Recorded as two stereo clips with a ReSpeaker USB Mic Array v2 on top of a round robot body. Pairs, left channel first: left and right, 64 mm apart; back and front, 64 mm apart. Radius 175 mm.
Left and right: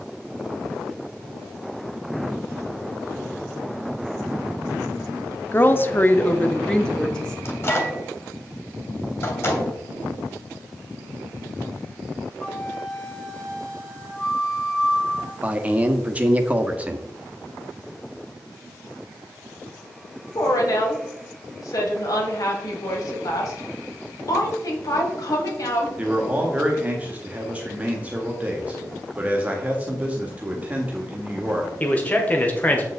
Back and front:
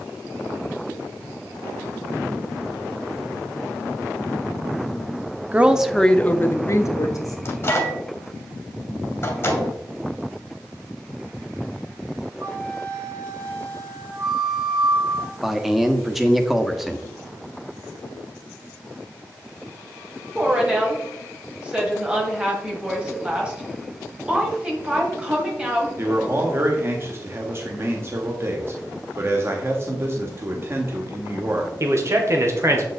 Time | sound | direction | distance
5.5 | a woman speaking | 50° left | 1.1 m
7.5 | a microwave | 130° left | 2.5 m
12.4 | a flute | 25° left | 4.5 m
15.4 | a man speaking | 85° right | 1.2 m
20.4 | a woman speaking | 70° left | 3 m
26.0 | a man speaking | 30° right | 1.8 m
31.8 | a man speaking | 30° left | 1.8 m